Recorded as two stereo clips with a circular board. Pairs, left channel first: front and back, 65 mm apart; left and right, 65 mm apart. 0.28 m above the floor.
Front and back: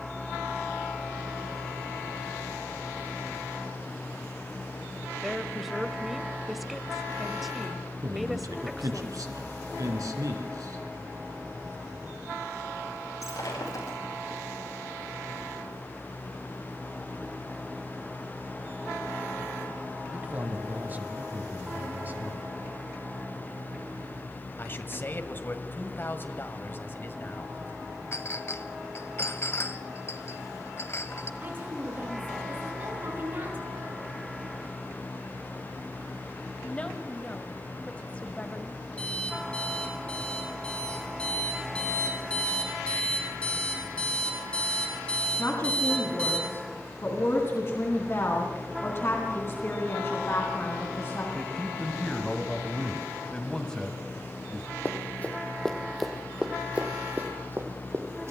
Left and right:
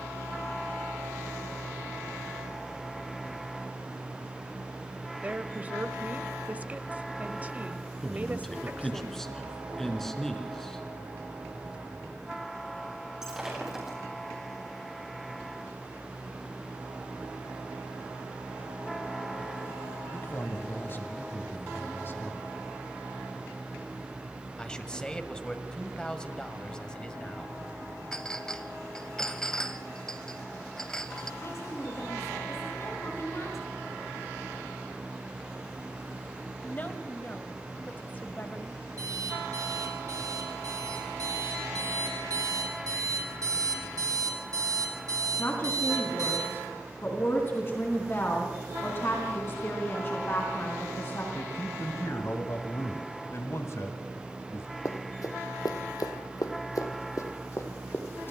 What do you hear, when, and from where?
5.2 s a woman speaking: 90° right, 1.1 m
8.0 s a man speaking: 170° left, 3 m
13.2 s breaking glass: 10° right, 6.5 m
20.1 s a man speaking: 130° left, 2 m
24.6 s a man speaking: 20° left, 1.7 m
28.1 s a clink: 10° left, 0.8 m
31.4 s a woman speaking: 125° left, 8.5 m
36.6 s a woman speaking: 55° left, 1.7 m
39.0 s an alarm clock: 70° right, 5 m
45.4 s a woman speaking: 45° left, 3.5 m
51.4 s a man speaking: 75° left, 1.9 m
54.9 s running footsteps: 60° left, 2 m; by 58.3 s 140° left, 3 m